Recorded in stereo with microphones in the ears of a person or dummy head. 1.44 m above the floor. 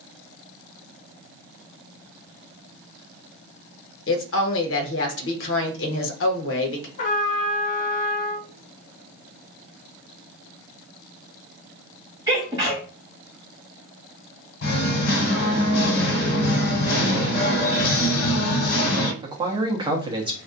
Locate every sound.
4.1 s a woman speaking: 60° left (ahead or behind), 0.7 m
7.0 s a trumpet: 40° left (ahead or behind), 0.6 m
12.3 s a sneeze: 15° right (ahead or behind), 0.7 m
14.6 s singing: 75° left (ahead or behind), 1.6 m
19.2 s a man speaking: 30° right (ahead or behind), 0.6 m